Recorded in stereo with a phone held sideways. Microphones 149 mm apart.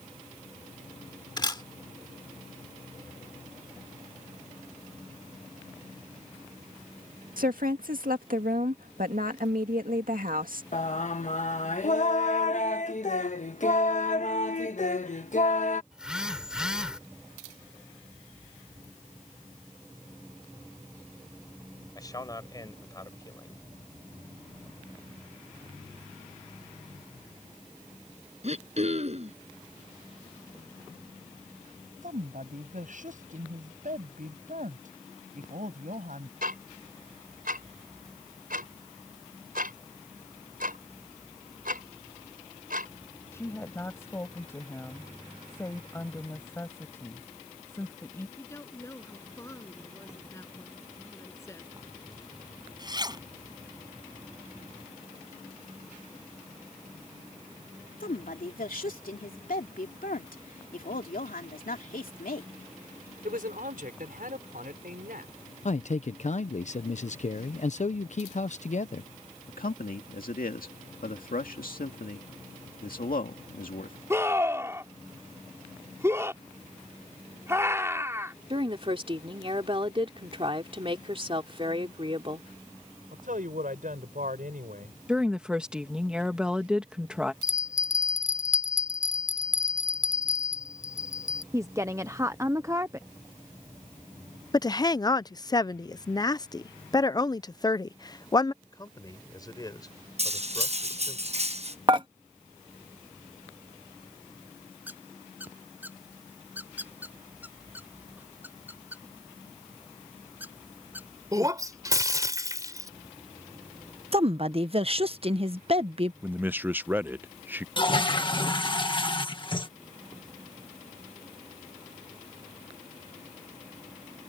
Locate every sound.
1.4 s a camera shutter: 30° left (ahead or behind)
7.4 s a woman speaking: 80° right
10.7 s singing: 60° left (ahead or behind)
15.9 s a phone buzzing: 5° right (ahead or behind)
21.9 s a man speaking: 25° left (ahead or behind)
28.4 s throat clearing: 50° right (ahead or behind)
32.0 s a woman speaking: 65° right (ahead or behind)
36.4 s ticking: 85° right
43.3 s a woman speaking: 20° left (ahead or behind)
48.4 s a woman speaking: 20° left (ahead or behind)
51.7 s a zipper: 30° right (ahead or behind)
58.0 s a woman speaking: 80° left
63.2 s a man speaking: 85° right
65.7 s a man speaking: 55° left (ahead or behind)
69.5 s a man speaking: 85° left
74.1 s a scream: 20° right (ahead or behind)
78.5 s a woman speaking: 40° right (ahead or behind)
83.1 s a man speaking: 75° right (ahead or behind)
85.1 s a woman speaking: 5° right (ahead or behind)
87.4 s a bell: 60° left (ahead or behind)
91.5 s a woman speaking: 20° right (ahead or behind)
94.5 s a woman speaking: 30° left (ahead or behind)
98.6 s a man speaking: 30° left (ahead or behind)
100.2 s cutlery clinking: 50° right (ahead or behind)
101.9 s dishes clattering: 35° right (ahead or behind)
104.9 s a squeak: 10° right (ahead or behind)
111.3 s breaking glass: 25° right (ahead or behind)
114.1 s a woman speaking: 40° right (ahead or behind)
116.2 s a man speaking: 15° right (ahead or behind)
117.8 s a toilet flushing: 35° left (ahead or behind)